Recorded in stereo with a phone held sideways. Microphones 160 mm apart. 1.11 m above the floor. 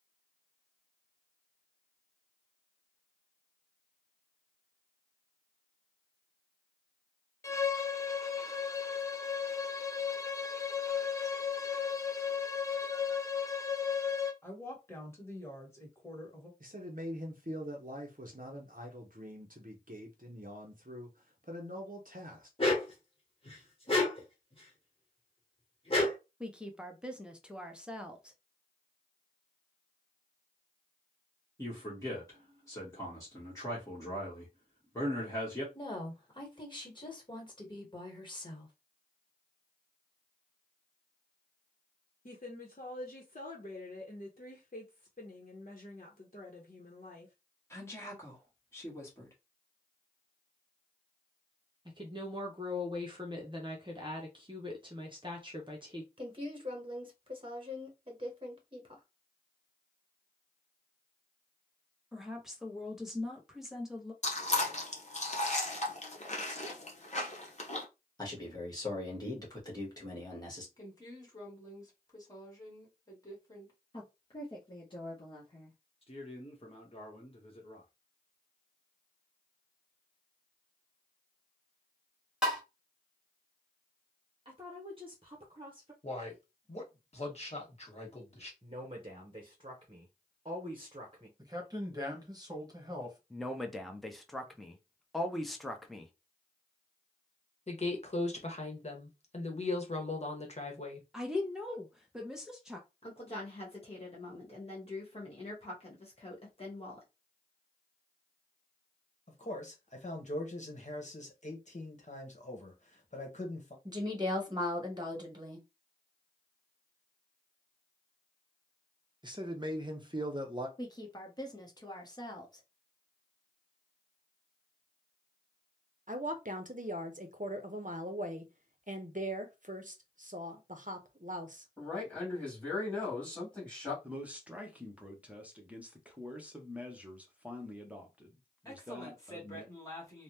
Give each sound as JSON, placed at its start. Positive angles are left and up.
{"t": 7.4, "sound": "a violin", "side_deg": 20, "distance_m": 0.5}
{"t": 14.4, "sound": "a woman speaking", "side_deg": 15, "distance_m": 1.2}
{"t": 16.6, "sound": "a man speaking", "side_deg": -60, "distance_m": 0.6}
{"t": 22.6, "sound": "a dog barking", "side_deg": 35, "distance_m": 1.1}
{"t": 26.4, "sound": "a woman speaking", "side_deg": -5, "distance_m": 0.5}
{"t": 31.6, "sound": "a man speaking", "side_deg": 20, "distance_m": 1.3}
{"t": 35.8, "sound": "a woman speaking", "side_deg": 30, "distance_m": 1.2}
{"t": 42.2, "sound": "a woman speaking", "side_deg": 50, "distance_m": 0.8}
{"t": 47.7, "sound": "a woman speaking", "side_deg": 15, "distance_m": 1.4}
{"t": 51.9, "sound": "a woman speaking", "side_deg": -30, "distance_m": 0.6}
{"t": 56.2, "sound": "a woman speaking", "side_deg": -35, "distance_m": 0.9}
{"t": 62.1, "sound": "a woman speaking", "side_deg": -5, "distance_m": 1.0}
{"t": 64.2, "sound": "chewing", "side_deg": 45, "distance_m": 0.7}
{"t": 68.2, "sound": "a man speaking", "side_deg": 25, "distance_m": 1.4}
{"t": 70.8, "sound": "a woman speaking", "side_deg": 25, "distance_m": 1.6}
{"t": 73.9, "sound": "a woman speaking", "side_deg": 30, "distance_m": 0.8}
{"t": 76.0, "sound": "a man speaking", "side_deg": 40, "distance_m": 0.9}
{"t": 82.4, "sound": "tapping", "side_deg": -5, "distance_m": 1.6}
{"t": 84.5, "sound": "a woman speaking", "side_deg": -35, "distance_m": 0.8}
{"t": 86.0, "sound": "a man speaking", "side_deg": 40, "distance_m": 1.1}
{"t": 88.6, "sound": "a man speaking", "side_deg": -35, "distance_m": 0.8}
{"t": 91.4, "sound": "a man speaking", "side_deg": -25, "distance_m": 1.2}
{"t": 93.3, "sound": "a man speaking", "side_deg": 0, "distance_m": 0.6}
{"t": 97.7, "sound": "a woman speaking", "side_deg": 45, "distance_m": 1.0}
{"t": 101.1, "sound": "a woman speaking", "side_deg": -5, "distance_m": 0.5}
{"t": 103.0, "sound": "a woman speaking", "side_deg": 40, "distance_m": 1.2}
{"t": 109.3, "sound": "a man speaking", "side_deg": 50, "distance_m": 1.1}
{"t": 113.8, "sound": "a woman speaking", "side_deg": -25, "distance_m": 1.1}
{"t": 119.2, "sound": "a man speaking", "side_deg": -30, "distance_m": 0.7}
{"t": 120.8, "sound": "a woman speaking", "side_deg": 25, "distance_m": 0.8}
{"t": 126.1, "sound": "a woman speaking", "side_deg": -55, "distance_m": 0.6}
{"t": 131.8, "sound": "a man speaking", "side_deg": 10, "distance_m": 1.9}
{"t": 134.0, "sound": "a man speaking", "side_deg": -10, "distance_m": 0.7}
{"t": 138.7, "sound": "a man speaking", "side_deg": 20, "distance_m": 1.7}